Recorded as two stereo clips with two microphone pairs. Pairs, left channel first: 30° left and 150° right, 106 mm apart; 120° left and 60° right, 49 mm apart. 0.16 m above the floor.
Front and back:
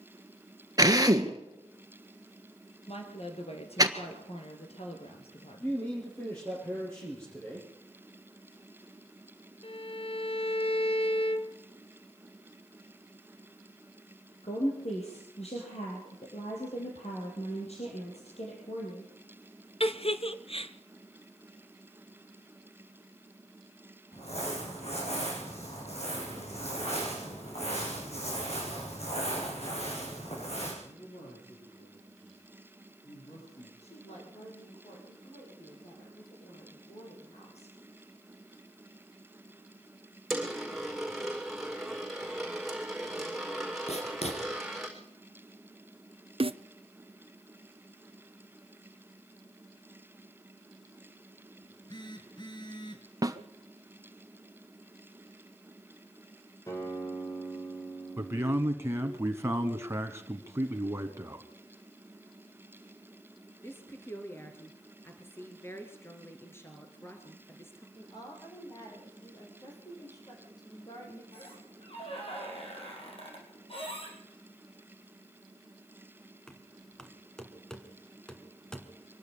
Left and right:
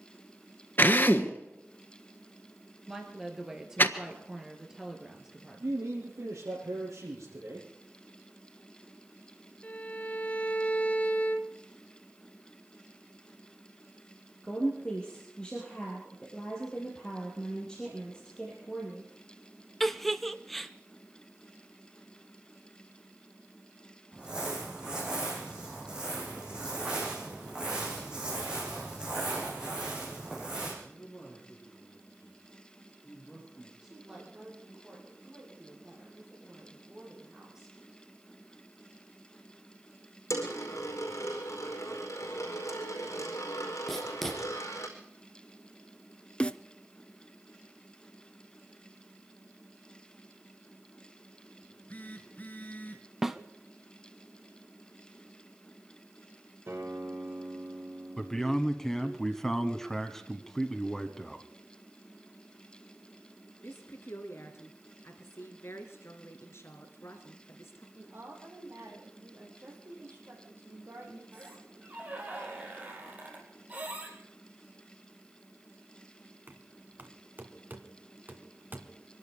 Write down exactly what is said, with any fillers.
Mike led the way to the right corner of the telegrams department. You mean to finish that pair of shoes today? Golden fleece you shall have if it lies within the power of my enchantments to get it for you. But beyond the camp, we found the tracks completely wiped out. This peculiarity I perceive very strongly in Charlotte's writing of this topic. All other matters you are justly instructed to regard in her.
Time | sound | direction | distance
0.8 | a drill | 160° left | 1.4 m
2.9 | a woman speaking | 15° left | 3.5 m
5.6 | a man speaking | 45° right | 5.5 m
9.6 | a violin | 60° left | 1.0 m
14.4 | a woman speaking | 45° left | 4.5 m
19.8 | a giggle | 30° left | 0.8 m
24.1 | crumpling | 10° left | 9 m
30.8 | a man speaking | 45° left | 7.5 m
33.8 | a woman speaking | 15° left | 7 m
40.3 | a dropped coin | 125° left | 4.5 m
43.9 | writing | 30° left | 3.5 m
46.4 | a snare drum | 175° right | 0.5 m
51.6 | a phone buzzing | 70° left | 2.5 m
53.2 | a snare drum | 140° right | 0.9 m
56.7 | a guitar | 35° right | 4.5 m
58.2 | a man speaking | 170° right | 1.2 m
63.6 | a woman speaking | 95° left | 2.5 m
68.0 | a woman speaking | 25° right | 7 m
71.3 | a squeak | 5° right | 4.5 m
76.5 | knocking | 50° right | 1.7 m